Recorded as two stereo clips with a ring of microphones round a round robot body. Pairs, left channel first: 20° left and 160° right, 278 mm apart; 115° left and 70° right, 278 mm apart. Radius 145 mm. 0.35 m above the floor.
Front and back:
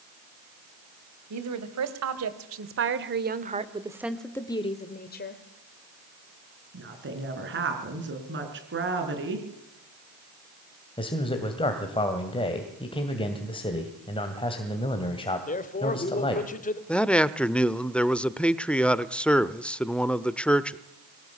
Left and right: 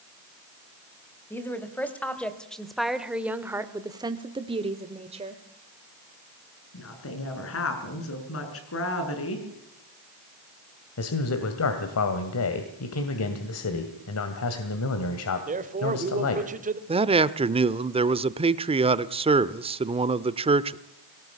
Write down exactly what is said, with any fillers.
These were the first objects which inspired her young heart with a sense of the beauties of nature. Nothing ever happens of much gravity. As soon as it was dark the following day, he came again to the city, and on passing the millinery shop, Therefore, noticed a light. To... That afternoon there was a patriotic service in one of the churches.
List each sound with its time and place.
1.3 s a woman speaking: 165° right, 3 m; by 5.4 s 10° right, 1.8 m
6.7 s a woman speaking: 155° left, 5.5 m
11.0 s a man speaking: 90° left, 2 m
15.5 s a man speaking: 25° right, 1.8 m
16.9 s a man speaking: 55° right, 0.8 m